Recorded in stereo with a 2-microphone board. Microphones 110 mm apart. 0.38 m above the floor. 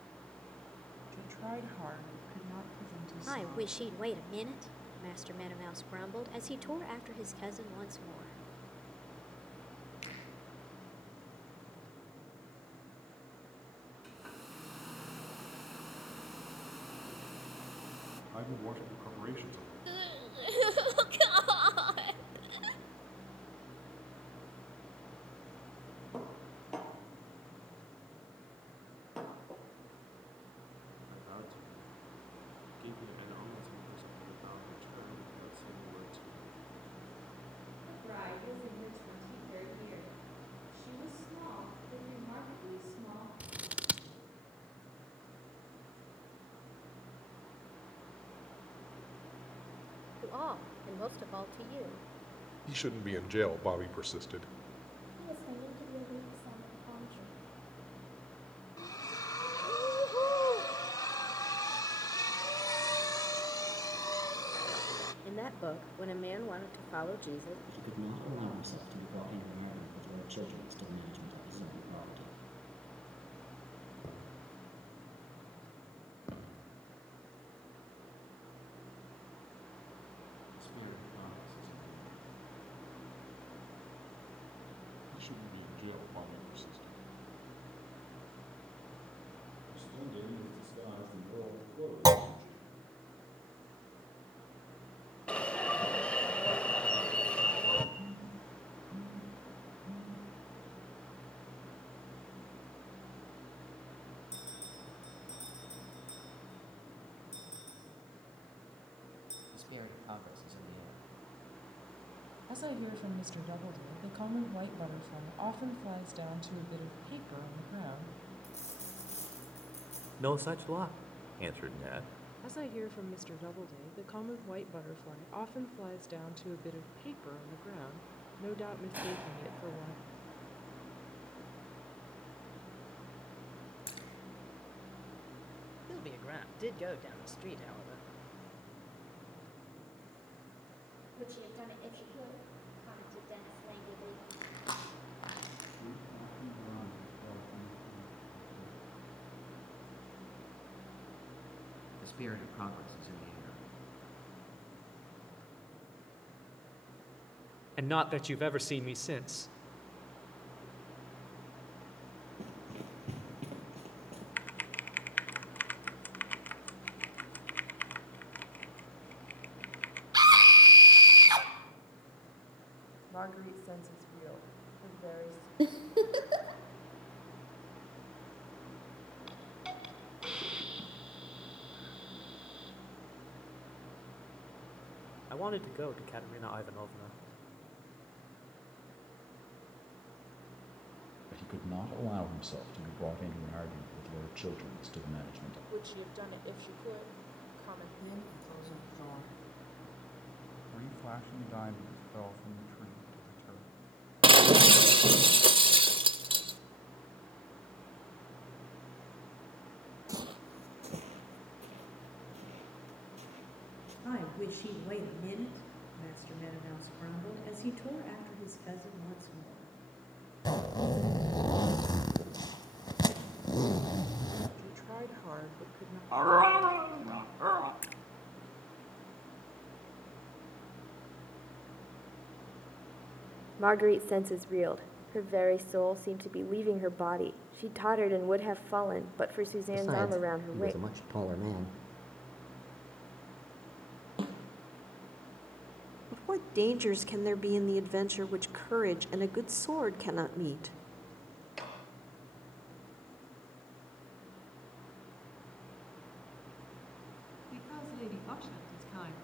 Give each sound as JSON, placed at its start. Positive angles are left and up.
{"t": 1.1, "sound": "a woman speaking", "side_deg": -25, "distance_m": 1.9}
{"t": 3.3, "sound": "a woman speaking", "side_deg": -5, "distance_m": 0.9}
{"t": 10.0, "sound": "a finger snap", "side_deg": 85, "distance_m": 7.0}
{"t": 14.0, "sound": "a hair dryer", "side_deg": 0, "distance_m": 2.5}
{"t": 18.3, "sound": "a man speaking", "side_deg": -20, "distance_m": 4.0}
{"t": 19.9, "sound": "crying", "side_deg": -55, "distance_m": 0.6}
{"t": 26.1, "sound": "dishes clattering", "side_deg": 0, "distance_m": 5.5}
{"t": 31.1, "sound": "a man speaking", "side_deg": -55, "distance_m": 3.5}
{"t": 37.9, "sound": "a woman speaking", "side_deg": -25, "distance_m": 8.5}
{"t": 43.4, "sound": "scissors", "side_deg": -15, "distance_m": 0.6}
{"t": 50.2, "sound": "a woman speaking", "side_deg": -15, "distance_m": 1.2}
{"t": 52.7, "sound": "a man speaking", "side_deg": 0, "distance_m": 1.0}
{"t": 55.2, "sound": "a woman speaking", "side_deg": -45, "distance_m": 2.5}
{"t": 58.8, "sound": "a splash", "side_deg": 35, "distance_m": 0.7}
{"t": 65.2, "sound": "a woman speaking", "side_deg": 20, "distance_m": 1.0}
{"t": 67.7, "sound": "a man speaking", "side_deg": -80, "distance_m": 5.5}
{"t": 74.0, "sound": "hammering", "side_deg": 30, "distance_m": 7.5}
{"t": 80.6, "sound": "a man speaking", "side_deg": 55, "distance_m": 5.0}
{"t": 85.1, "sound": "a man speaking", "side_deg": -65, "distance_m": 2.5}
{"t": 89.7, "sound": "a man speaking", "side_deg": -45, "distance_m": 8.5}
{"t": 92.0, "sound": "a clunk", "side_deg": -35, "distance_m": 0.8}
{"t": 95.3, "sound": "an alarm", "side_deg": 10, "distance_m": 1.4}
{"t": 98.0, "sound": "a phone buzzing", "side_deg": -25, "distance_m": 6.5}
{"t": 104.3, "sound": "a bell", "side_deg": 75, "distance_m": 5.5}
{"t": 109.5, "sound": "a man speaking", "side_deg": -50, "distance_m": 2.5}
{"t": 112.5, "sound": "a woman speaking", "side_deg": -45, "distance_m": 1.9}
{"t": 118.4, "sound": "a dropped coin", "side_deg": 85, "distance_m": 8.5}
{"t": 120.2, "sound": "a man speaking", "side_deg": -20, "distance_m": 1.3}
{"t": 122.4, "sound": "a woman speaking", "side_deg": 10, "distance_m": 0.8}
{"t": 128.9, "sound": "a gunshot", "side_deg": -15, "distance_m": 1.6}
{"t": 133.9, "sound": "a splash", "side_deg": 55, "distance_m": 3.5}
{"t": 135.9, "sound": "a man speaking", "side_deg": 5, "distance_m": 1.0}
{"t": 141.2, "sound": "a woman speaking", "side_deg": -15, "distance_m": 7.0}
{"t": 144.3, "sound": "crushing", "side_deg": 45, "distance_m": 4.5}
{"t": 145.8, "sound": "a man speaking", "side_deg": 80, "distance_m": 7.5}
{"t": 152.0, "sound": "a man speaking", "side_deg": 10, "distance_m": 4.0}
{"t": 157.8, "sound": "a man speaking", "side_deg": 0, "distance_m": 0.9}
{"t": 162.4, "sound": "running footsteps", "side_deg": -85, "distance_m": 4.0}
{"t": 164.4, "sound": "typing on a keyboard", "side_deg": 15, "distance_m": 0.5}
{"t": 170.1, "sound": "a scream", "side_deg": -40, "distance_m": 1.7}
{"t": 173.1, "sound": "a woman speaking", "side_deg": 25, "distance_m": 2.5}
{"t": 175.6, "sound": "a giggle", "side_deg": -50, "distance_m": 1.6}
{"t": 179.3, "sound": "a hiss", "side_deg": -5, "distance_m": 4.5}
{"t": 185.3, "sound": "a man speaking", "side_deg": 25, "distance_m": 0.9}
{"t": 191.3, "sound": "a man speaking", "side_deg": -10, "distance_m": 1.7}
{"t": 195.7, "sound": "a woman speaking", "side_deg": -45, "distance_m": 1.7}
{"t": 198.0, "sound": "a drawer", "side_deg": 35, "distance_m": 1.5}
{"t": 200.7, "sound": "a man speaking", "side_deg": 20, "distance_m": 1.9}
{"t": 204.2, "sound": "breaking glass", "side_deg": -50, "distance_m": 0.7}
{"t": 210.1, "sound": "footsteps", "side_deg": -30, "distance_m": 0.6}
{"t": 214.0, "sound": "a woman speaking", "side_deg": 20, "distance_m": 6.0}
{"t": 220.4, "sound": "a zipper", "side_deg": 40, "distance_m": 1.4}
{"t": 224.6, "sound": "a woman speaking", "side_deg": -25, "distance_m": 1.5}
{"t": 226.1, "sound": "a dog barking", "side_deg": -35, "distance_m": 1.1}
{"t": 227.8, "sound": "a splash", "side_deg": 20, "distance_m": 0.5}
{"t": 233.6, "sound": "a woman speaking", "side_deg": -15, "distance_m": 0.8}
{"t": 239.7, "sound": "a man speaking", "side_deg": -35, "distance_m": 1.1}
{"t": 244.2, "sound": "a snare drum", "side_deg": -50, "distance_m": 4.0}
{"t": 246.1, "sound": "a woman speaking", "side_deg": -20, "distance_m": 0.8}
{"t": 251.6, "sound": "a clap", "side_deg": 0, "distance_m": 6.5}
{"t": 257.5, "sound": "a woman speaking", "side_deg": 10, "distance_m": 4.0}